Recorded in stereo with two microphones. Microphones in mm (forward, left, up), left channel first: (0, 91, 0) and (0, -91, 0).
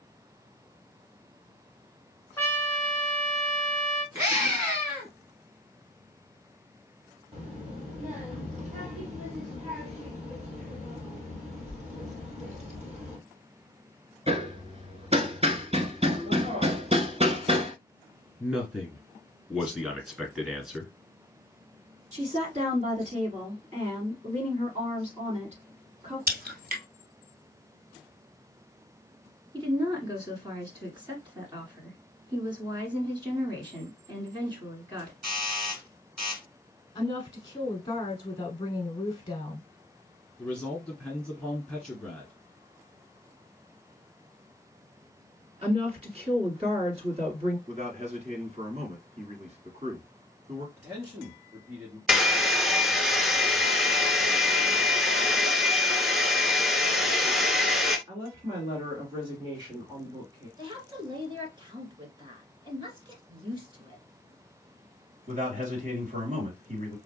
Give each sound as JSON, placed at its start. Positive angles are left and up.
{"t": 2.4, "sound": "a trumpet", "side_deg": 10, "distance_m": 0.9}
{"t": 4.2, "sound": "a scream", "side_deg": -20, "distance_m": 2.5}
{"t": 7.3, "sound": "a child speaking", "side_deg": -40, "distance_m": 2.0}
{"t": 14.3, "sound": "hammering", "side_deg": -35, "distance_m": 0.6}
{"t": 18.4, "sound": "a man speaking", "side_deg": -5, "distance_m": 1.3}
{"t": 22.1, "sound": "a woman speaking", "side_deg": -40, "distance_m": 1.8}
{"t": 26.3, "sound": "a crack", "side_deg": -60, "distance_m": 1.3}
{"t": 29.5, "sound": "a woman speaking", "side_deg": -25, "distance_m": 1.4}
{"t": 35.2, "sound": "a doorbell", "side_deg": 0, "distance_m": 1.6}
{"t": 37.0, "sound": "a woman speaking", "side_deg": 25, "distance_m": 1.1}
{"t": 40.4, "sound": "a man speaking", "side_deg": 5, "distance_m": 1.5}
{"t": 45.6, "sound": "a woman speaking", "side_deg": -35, "distance_m": 1.5}
{"t": 47.7, "sound": "a man speaking", "side_deg": -40, "distance_m": 1.3}
{"t": 50.8, "sound": "a man speaking", "side_deg": -20, "distance_m": 3.0}
{"t": 52.1, "sound": "a hair dryer", "side_deg": 0, "distance_m": 0.6}
{"t": 58.1, "sound": "a woman speaking", "side_deg": -25, "distance_m": 1.7}
{"t": 60.6, "sound": "a woman speaking", "side_deg": -25, "distance_m": 1.8}
{"t": 65.3, "sound": "a man speaking", "side_deg": -50, "distance_m": 2.0}